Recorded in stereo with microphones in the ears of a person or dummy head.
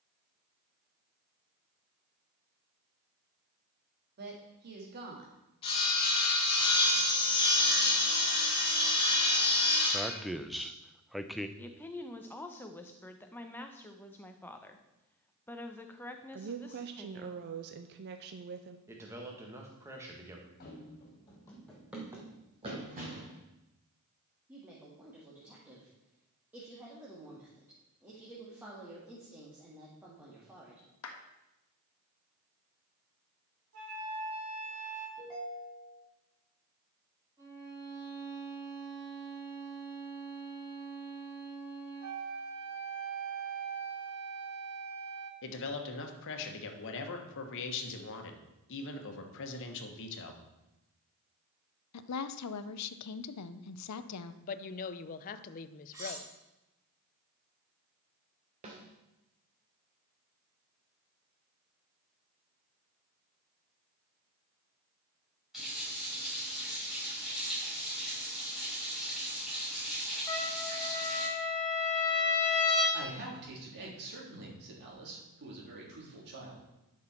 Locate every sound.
4.2 s a woman speaking: 50° right (ahead or behind), 2 m
5.6 s sawing: 25° left (ahead or behind), 2 m
9.9 s a man speaking: centre (ahead or behind), 0.6 m
11.6 s a woman speaking: 10° left (ahead or behind), 0.7 m
16.3 s a woman speaking: 50° right (ahead or behind), 0.6 m
18.9 s a man speaking: 15° right (ahead or behind), 1.6 m
20.6 s running footsteps: 45° left (ahead or behind), 2.5 m; by 23.4 s 45° right (ahead or behind), 3.5 m
24.5 s a woman speaking: 5° right (ahead or behind), 1.8 m
31.0 s a clap: 80° left, 1.3 m
33.7 s a flute: 80° right, 3 m
35.2 s a ringtone: centre (ahead or behind), 5 m
37.4 s a violin: 20° right (ahead or behind), 5 m
42.0 s a flute: 75° right (ahead or behind), 0.8 m
45.4 s a man speaking: 65° left (ahead or behind), 1.5 m
51.9 s a woman speaking: 85° left, 0.6 m
54.4 s a woman speaking: 45° left (ahead or behind), 0.6 m
55.9 s cutlery clinking: 15° right (ahead or behind), 1.6 m
58.6 s a snare drum: 30° right (ahead or behind), 1.8 m
65.5 s a running tap: centre (ahead or behind), 5 m
70.3 s a trumpet: 10° left (ahead or behind), 2.5 m
72.9 s a man speaking: 55° right (ahead or behind), 3.5 m